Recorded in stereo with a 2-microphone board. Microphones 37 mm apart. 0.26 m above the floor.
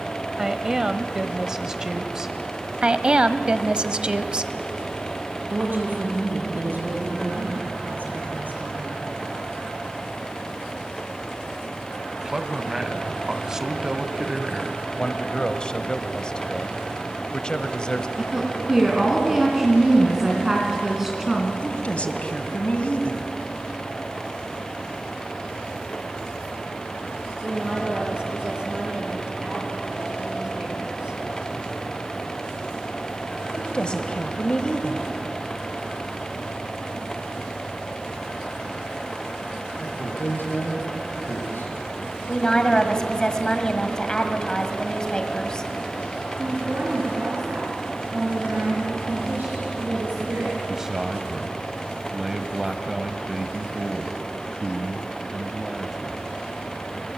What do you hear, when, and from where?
0.4 s a woman speaking: 20° right (ahead or behind), 0.9 m
2.8 s a woman speaking: 30° right (ahead or behind), 1.1 m
5.5 s a woman speaking: 65° right (ahead or behind), 6 m
12.1 s a man speaking: 15° right (ahead or behind), 1.3 m
15.0 s a man speaking: 25° left (ahead or behind), 1.0 m
18.2 s a woman speaking: 15° right (ahead or behind), 3 m
21.6 s a woman speaking: 35° left (ahead or behind), 1.9 m
27.4 s a woman speaking: 25° right (ahead or behind), 5 m
33.5 s a woman speaking: 30° left (ahead or behind), 1.1 m
39.8 s a man speaking: 75° left (ahead or behind), 9 m
42.3 s a woman speaking: 20° left (ahead or behind), 1.9 m
46.4 s a woman speaking: 70° right (ahead or behind), 4.5 m
50.7 s a man speaking: 15° right (ahead or behind), 1.2 m